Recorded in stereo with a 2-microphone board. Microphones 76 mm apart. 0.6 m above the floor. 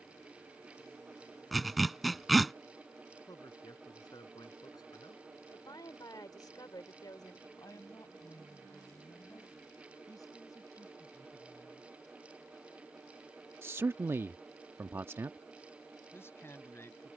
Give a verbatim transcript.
Photography for the seven point books for now. By and by I discovered that there was an... I am not blaming you, These things are different with the world. Certainly, from Potsnap. This candidate for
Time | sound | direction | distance
1.5 | a zipper | centre (ahead or behind) | ?
3.3 | a man speaking | 60° left (ahead or behind) | ?
5.5 | a woman speaking | 60° left (ahead or behind) | ?
7.6 | a woman speaking | 50° left (ahead or behind) | ?
13.6 | a man speaking | 35° right (ahead or behind) | ?
16.1 | a man speaking | 30° left (ahead or behind) | ?